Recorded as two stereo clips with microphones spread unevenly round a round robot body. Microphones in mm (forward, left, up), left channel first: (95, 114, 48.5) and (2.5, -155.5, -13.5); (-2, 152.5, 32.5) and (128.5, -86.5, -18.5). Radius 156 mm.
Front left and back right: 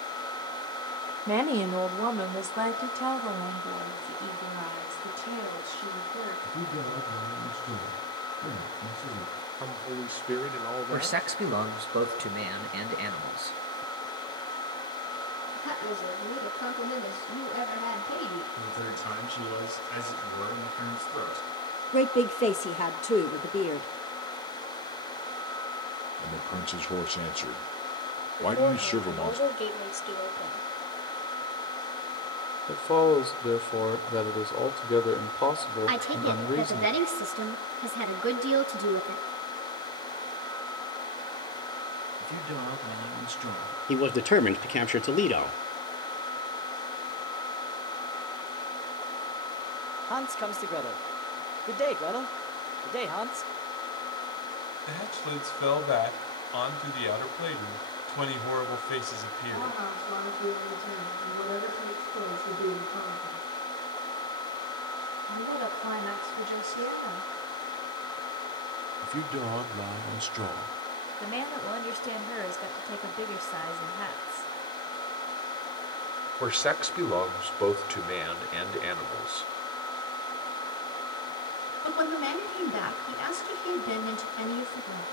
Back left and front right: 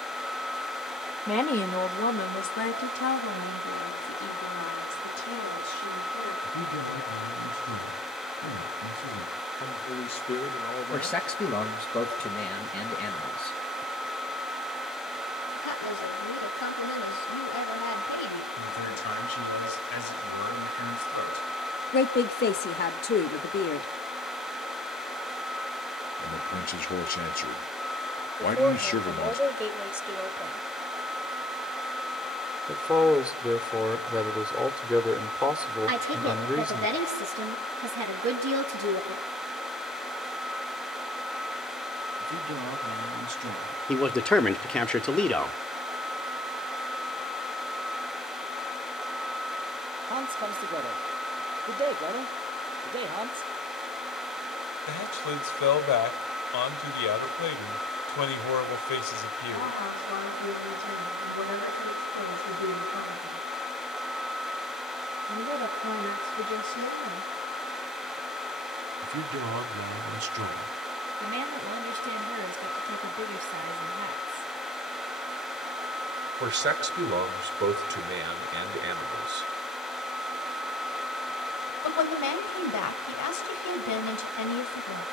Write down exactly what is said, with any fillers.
Many an old woman was led to tell the landlord of the eagle eyes the tales she had heard. You go to the Holy Spirit. From the Holy Spirit and all that. For sex belongs both to man and animals. That was as good a compliment as you ever had paid you. And the third time she was, as it were, in the Colonel's throat. Great big face he had, too, with the beard. And the prince's horse answered, "Why do you shiver not?" It follows, therefore, that it is altogether impossible I take and it unreasonable. That the betting system has had a good deal to do with it. He was determined to capture Toledo. Hans comes together. Good day, Gretel. Good day, Hans. The hedge plates fell back onto the outer plating. Twenty horrible faces appeared. What a climax we just learned. If your dog lie on straw. The man that will understand her has got to take a bigger size in hats. For sex belongs both to man and animals. But when the man came back, he asked if he had been into any of the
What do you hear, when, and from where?
1.3 s a woman speaking: 110° right, 1.3 m; by 6.3 s 170° left, 6 m
6.4 s a man speaking: 145° left, 6 m
9.6 s a man speaking: 170° right, 0.9 m
10.9 s a man speaking: 145° right, 1.5 m
15.6 s a woman speaking: 130° left, 5 m
18.6 s a man speaking: 150° left, 7 m
21.9 s a woman speaking: 135° left, 0.9 m
26.2 s a man speaking: 145° left, 0.9 m
28.4 s a woman speaking: straight ahead, 1.5 m
32.7 s a man speaking: 10° right, 1.2 m
35.9 s a woman speaking: 80° right, 5.5 m
42.2 s a man speaking: 80° right, 2.5 m
43.9 s a man speaking: 10° left, 0.9 m
50.1 s a man speaking: 40° right, 1.0 m
54.9 s a man speaking: 125° left, 1.6 m
59.5 s a woman speaking: 150° left, 5 m
65.3 s a woman speaking: 115° right, 4 m
69.0 s a man speaking: 40° right, 1.8 m
71.2 s a woman speaking: 15° right, 2 m
76.4 s a man speaking: 35° right, 2 m
81.8 s a woman speaking: 125° left, 1.9 m